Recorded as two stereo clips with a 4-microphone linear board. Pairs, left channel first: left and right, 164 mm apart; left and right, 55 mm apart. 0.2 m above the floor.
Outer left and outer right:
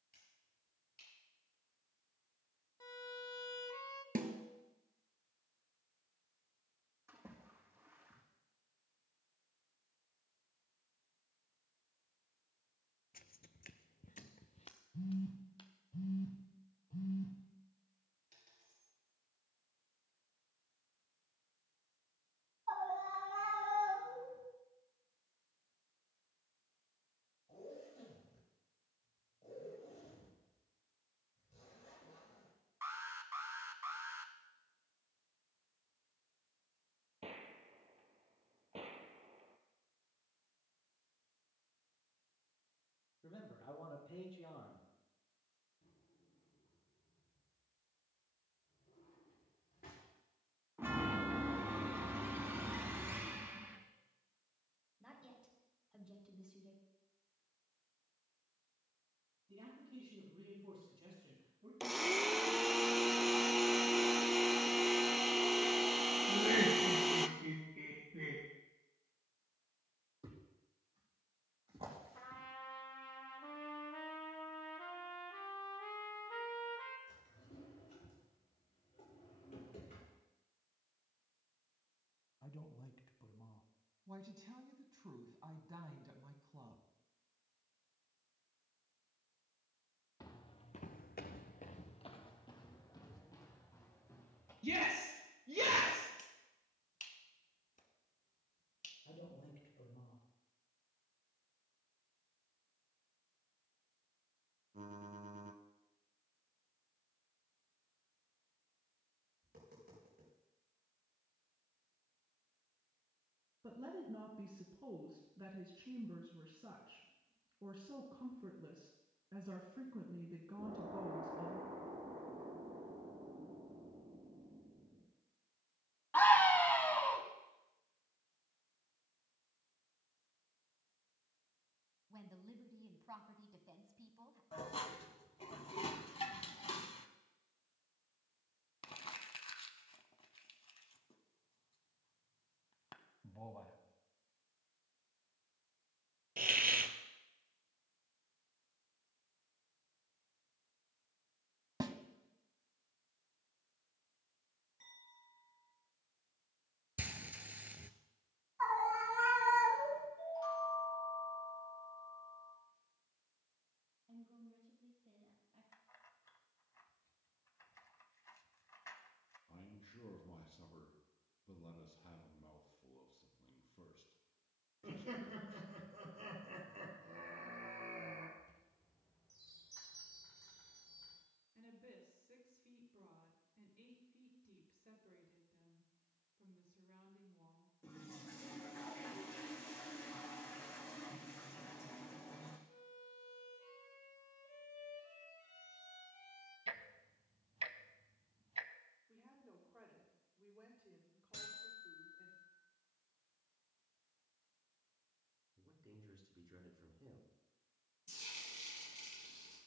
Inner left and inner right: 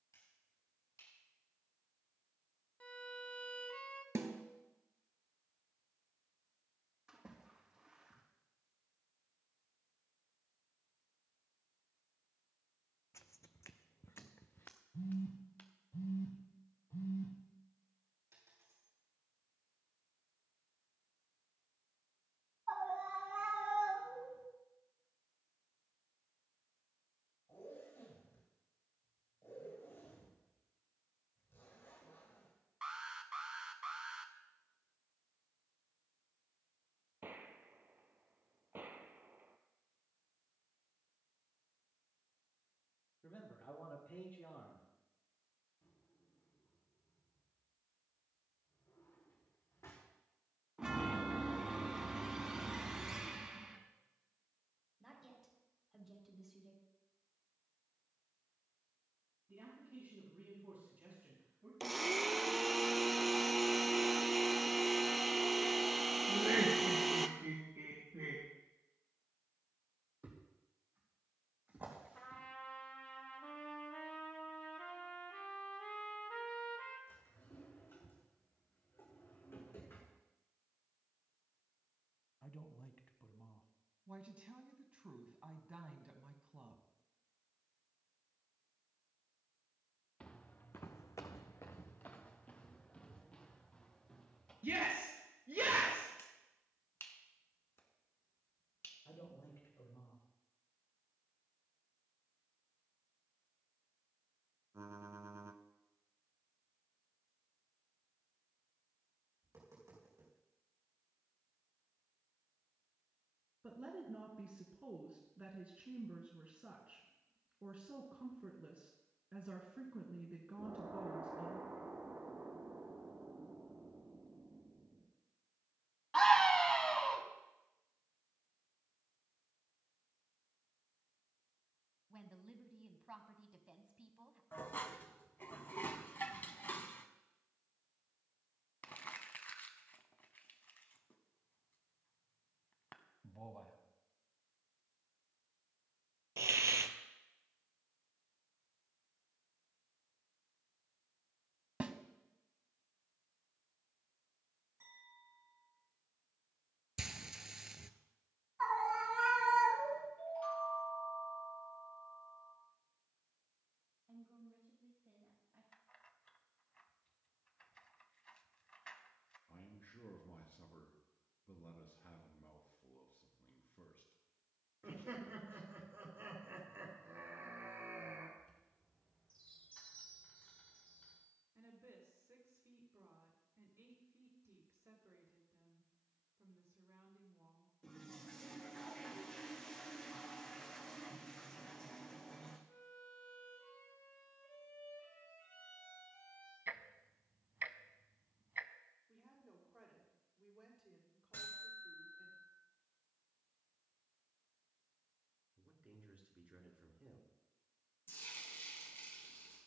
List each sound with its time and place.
0.1 s a finger snap: 75° left (ahead or behind), 8 m
2.8 s a violin: 25° left (ahead or behind), 0.7 m
4.2 s a snare drum: 65° right (ahead or behind), 1.4 m
7.1 s a splash: 20° right (ahead or behind), 5 m
13.1 s footsteps: 70° left (ahead or behind), 0.6 m; by 15.7 s 30° left (ahead or behind), 1.4 m
14.9 s a phone buzzing: 60° left (ahead or behind), 2.5 m
18.3 s a dropped coin: 65° right (ahead or behind), 8.5 m
22.7 s a scream: 40° right (ahead or behind), 1.4 m
27.5 s a zipper: 55° left (ahead or behind), 7 m
32.8 s an alarm: 15° right (ahead or behind), 1.1 m
37.2 s a gunshot: 45° right (ahead or behind), 1.0 m
43.2 s a man speaking: 35° left (ahead or behind), 4 m
45.8 s a drawer: 80° left, 6.5 m
50.8 s a chime: 15° right (ahead or behind), 1.9 m
55.0 s a woman speaking: 5° right (ahead or behind), 5.5 m
59.5 s a man speaking: 40° right (ahead or behind), 7 m
61.8 s a blender: centre (ahead or behind), 0.8 m
66.3 s laughter: 70° right (ahead or behind), 3 m
70.2 s a thud: 40° right (ahead or behind), 4 m
72.1 s a trumpet: 25° left (ahead or behind), 2.5 m
77.1 s a drawer: 55° left (ahead or behind), 7 m
82.4 s a man speaking: 30° left (ahead or behind), 1.1 m
84.1 s a woman speaking: 25° right (ahead or behind), 1.3 m
90.2 s footsteps: 25° left (ahead or behind), 1.4 m; by 94.5 s 15° left (ahead or behind), 4.5 m
94.6 s a shout: 45° right (ahead or behind), 2.5 m
96.2 s a finger snap: 55° left (ahead or behind), 1.8 m
99.0 s a man speaking: 80° left, 7 m
104.7 s typing on a keyboard: 65° right (ahead or behind), 0.9 m
109.4 s tapping: 80° right, 6 m
113.6 s a woman speaking: 30° right (ahead or behind), 1.9 m
120.6 s an explosion: 65° right (ahead or behind), 3 m
126.1 s a scream: 15° left (ahead or behind), 1.7 m
132.1 s a woman speaking: 25° right (ahead or behind), 1.2 m
134.5 s dishes clattering: 40° left (ahead or behind), 0.9 m
138.8 s crumpling: 35° left (ahead or behind), 0.8 m
143.2 s a man speaking: 10° left (ahead or behind), 1.0 m
146.4 s a hiss: 75° right (ahead or behind), 0.8 m
151.8 s a snare drum: 25° right (ahead or behind), 0.8 m
154.8 s a clink: 60° right (ahead or behind), 8.5 m
157.0 s frying: 10° right (ahead or behind), 0.7 m
158.6 s a scream: 15° right (ahead or behind), 4.5 m
160.2 s a chime: 25° left (ahead or behind), 3.5 m
164.1 s a woman speaking: 55° right (ahead or behind), 7.5 m
165.7 s keys jangling: 20° left (ahead or behind), 0.7 m
169.5 s a man speaking: 40° left (ahead or behind), 2.5 m
174.8 s laughter: 50° right (ahead or behind), 4 m
178.4 s a chime: 25° left (ahead or behind), 4.5 m
181.6 s a woman speaking: 65° right (ahead or behind), 3.5 m
187.8 s a toilet flushing: 15° left (ahead or behind), 2 m
192.7 s a violin: 80° left, 8 m
196.7 s ticking: 40° right (ahead or behind), 0.6 m
199.1 s a woman speaking: 10° right (ahead or behind), 5 m
201.3 s a buzzer: 50° left (ahead or behind), 8 m
205.6 s a man speaking: 30° right (ahead or behind), 2.5 m
208.1 s frying: 50° left (ahead or behind), 6.5 m